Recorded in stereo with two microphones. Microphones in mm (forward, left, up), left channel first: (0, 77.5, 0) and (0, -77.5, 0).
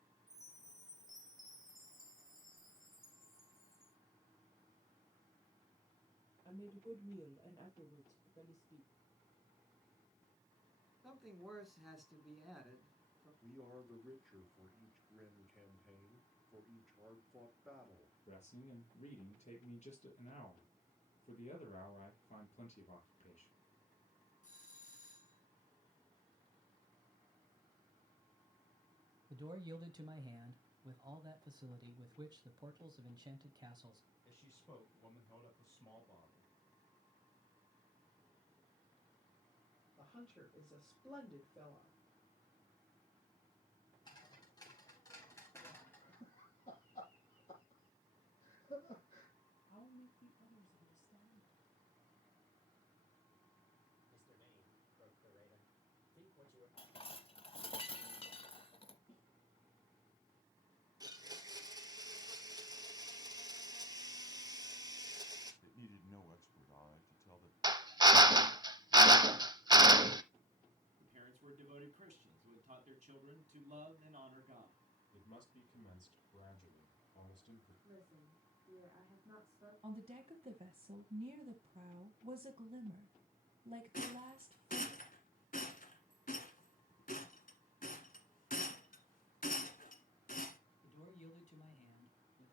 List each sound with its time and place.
0.3 s a chime: 5° right (ahead or behind), 6.5 m
6.5 s a woman speaking: 25° left (ahead or behind), 6 m
11.0 s a man speaking: centre (ahead or behind), 3 m
13.4 s a man speaking: centre (ahead or behind), 3.5 m
18.3 s a man speaking: 50° left (ahead or behind), 4 m
24.4 s a doorbell: 55° left (ahead or behind), 2.5 m
29.3 s a man speaking: 30° right (ahead or behind), 1.1 m
34.2 s a man speaking: 20° left (ahead or behind), 6.5 m
40.0 s a woman speaking: 5° left (ahead or behind), 6 m
44.0 s footsteps: 30° left (ahead or behind), 4.5 m; by 46.2 s 10° left (ahead or behind), 3 m
46.0 s laughter: 35° left (ahead or behind), 4 m
49.7 s a woman speaking: 50° left (ahead or behind), 4.5 m
54.1 s a man speaking: 20° left (ahead or behind), 7.5 m
56.8 s dishes clattering: 35° left (ahead or behind), 0.8 m
59.1 s a snare drum: 40° left (ahead or behind), 4.5 m
61.0 s a blender: 25° right (ahead or behind), 1.0 m
65.6 s a man speaking: 20° left (ahead or behind), 1.2 m
67.6 s a drill: 25° right (ahead or behind), 0.5 m
71.0 s a man speaking: 50° right (ahead or behind), 1.9 m
75.1 s a man speaking: 45° left (ahead or behind), 5 m
77.8 s a woman speaking: 20° right (ahead or behind), 2.5 m
79.8 s a woman speaking: 40° right (ahead or behind), 1.4 m
83.9 s a rattle: 65° left (ahead or behind), 1.3 m
90.8 s a man speaking: 50° left (ahead or behind), 2.5 m